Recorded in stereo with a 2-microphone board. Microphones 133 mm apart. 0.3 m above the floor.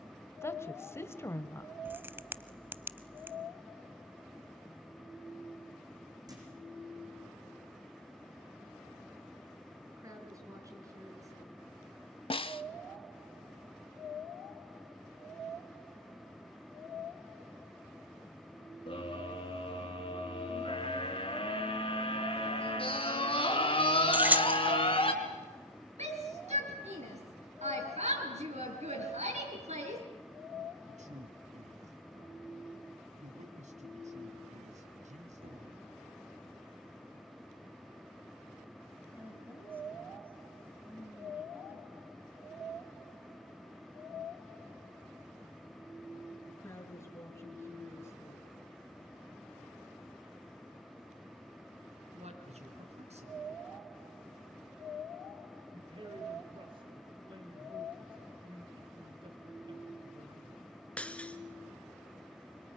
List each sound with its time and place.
0.4 s a woman speaking: 20° left (ahead or behind), 1.5 m
1.9 s a crack: 15° right (ahead or behind), 0.7 m
6.3 s a thud: 30° right (ahead or behind), 7.5 m
9.9 s a woman speaking: 25° right (ahead or behind), 4.5 m
12.3 s a snare drum: 45° left (ahead or behind), 0.7 m
18.9 s a scream: 45° left (ahead or behind), 4.5 m
24.1 s keys jangling: 10° right (ahead or behind), 0.8 m
26.0 s a shout: 55° right (ahead or behind), 5 m
30.9 s a man speaking: 65° right (ahead or behind), 1.9 m
35.4 s a squeak: 45° right (ahead or behind), 8 m
39.1 s a woman speaking: 20° right (ahead or behind), 5 m
46.4 s a woman speaking: 25° left (ahead or behind), 4 m
52.1 s a man speaking: 55° right (ahead or behind), 3.5 m
55.7 s a man speaking: 40° right (ahead or behind), 1.5 m
61.0 s breaking glass: 10° left (ahead or behind), 1.5 m